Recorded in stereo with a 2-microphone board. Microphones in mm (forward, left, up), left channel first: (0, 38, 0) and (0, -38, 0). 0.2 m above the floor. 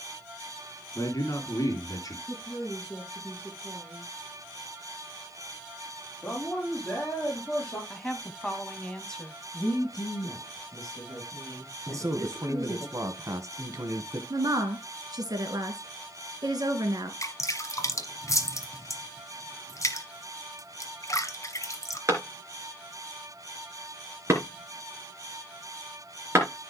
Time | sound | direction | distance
0.9 | a man speaking | 50° left (ahead or behind) | 2.5 m
2.3 | a woman speaking | 25° left (ahead or behind) | 5.5 m
6.2 | a man speaking | 20° left (ahead or behind) | 7 m
7.9 | a woman speaking | 10° left (ahead or behind) | 1.3 m
9.5 | a woman speaking | 50° left (ahead or behind) | 4 m
11.9 | a man speaking | 45° right (ahead or behind) | 1.7 m
14.3 | a woman speaking | 55° right (ahead or behind) | 2.5 m
17.2 | dripping | 45° left (ahead or behind) | 1.3 m
22.1 | a clap | 35° right (ahead or behind) | 3 m